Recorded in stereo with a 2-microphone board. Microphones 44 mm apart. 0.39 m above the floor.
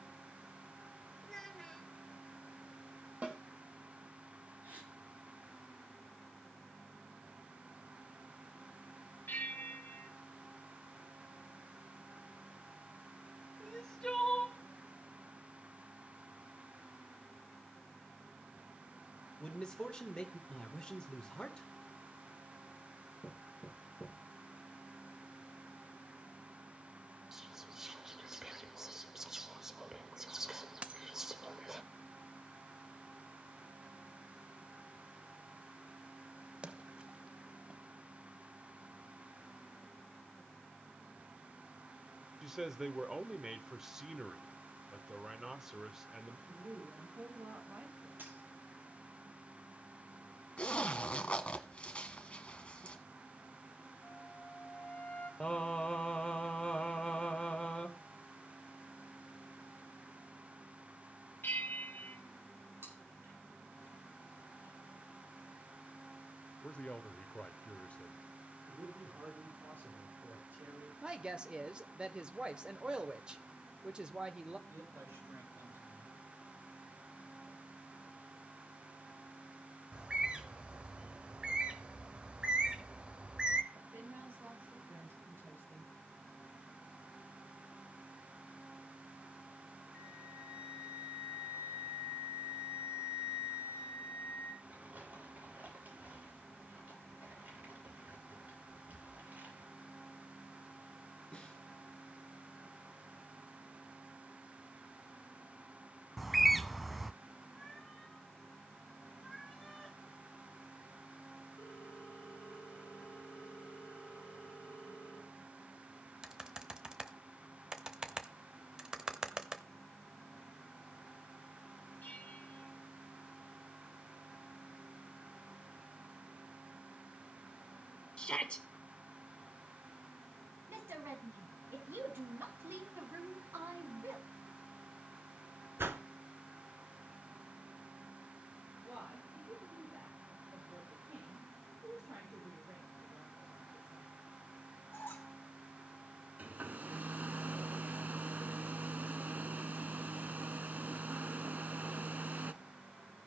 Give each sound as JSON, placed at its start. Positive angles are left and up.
{"t": 1.2, "sound": "a child speaking", "side_deg": 10, "distance_m": 1.2}
{"t": 3.2, "sound": "a snare drum", "side_deg": -35, "distance_m": 2.0}
{"t": 4.6, "sound": "a gasp", "side_deg": -45, "distance_m": 5.0}
{"t": 9.3, "sound": "a bell", "side_deg": 60, "distance_m": 2.0}
{"t": 13.6, "sound": "crying", "side_deg": 15, "distance_m": 0.9}
{"t": 19.4, "sound": "a man speaking", "side_deg": 20, "distance_m": 1.3}
{"t": 23.2, "sound": "knocking", "side_deg": 45, "distance_m": 3.5}
{"t": 27.3, "sound": "whispering", "side_deg": -10, "distance_m": 1.0}
{"t": 30.8, "sound": "a dropped coin", "side_deg": -30, "distance_m": 0.6}
{"t": 36.6, "sound": "a splash", "side_deg": -25, "distance_m": 0.5}
{"t": 42.4, "sound": "a man speaking", "side_deg": -10, "distance_m": 0.8}
{"t": 46.5, "sound": "a woman speaking", "side_deg": -75, "distance_m": 4.0}
{"t": 48.2, "sound": "a dropped coin", "side_deg": -50, "distance_m": 5.0}
{"t": 50.6, "sound": "a zipper", "side_deg": 30, "distance_m": 1.3}
{"t": 54.0, "sound": "a flute", "side_deg": 55, "distance_m": 1.7}
{"t": 55.4, "sound": "singing", "side_deg": 20, "distance_m": 1.3}
{"t": 61.4, "sound": "a bell", "side_deg": 60, "distance_m": 1.6}
{"t": 62.8, "sound": "chewing", "side_deg": -75, "distance_m": 7.5}
{"t": 66.6, "sound": "a man speaking", "side_deg": 30, "distance_m": 0.9}
{"t": 68.7, "sound": "a man speaking", "side_deg": -65, "distance_m": 5.0}
{"t": 71.0, "sound": "a woman speaking", "side_deg": -25, "distance_m": 1.0}
{"t": 74.7, "sound": "a man speaking", "side_deg": -75, "distance_m": 6.0}
{"t": 79.9, "sound": "a bird", "side_deg": -25, "distance_m": 0.9}
{"t": 83.7, "sound": "a woman speaking", "side_deg": -80, "distance_m": 7.0}
{"t": 89.9, "sound": "a flute", "side_deg": -40, "distance_m": 6.0}
{"t": 94.6, "sound": "crumpling", "side_deg": -50, "distance_m": 7.5}
{"t": 101.3, "sound": "a snare drum", "side_deg": 25, "distance_m": 1.6}
{"t": 106.2, "sound": "a bird", "side_deg": 0, "distance_m": 0.5}
{"t": 107.5, "sound": "a cat meowing", "side_deg": -10, "distance_m": 2.5}
{"t": 111.6, "sound": "a ringtone", "side_deg": 55, "distance_m": 1.8}
{"t": 116.2, "sound": "typing on a keyboard", "side_deg": -20, "distance_m": 0.8}
{"t": 122.0, "sound": "a bell", "side_deg": 45, "distance_m": 2.0}
{"t": 128.2, "sound": "a shout", "side_deg": 25, "distance_m": 1.4}
{"t": 130.7, "sound": "a woman speaking", "side_deg": -75, "distance_m": 3.0}
{"t": 135.8, "sound": "a whoosh", "side_deg": -70, "distance_m": 0.8}
{"t": 138.8, "sound": "a woman speaking", "side_deg": -60, "distance_m": 6.0}
{"t": 144.9, "sound": "a squeak", "side_deg": 55, "distance_m": 2.0}
{"t": 146.4, "sound": "a hair dryer", "side_deg": -45, "distance_m": 0.5}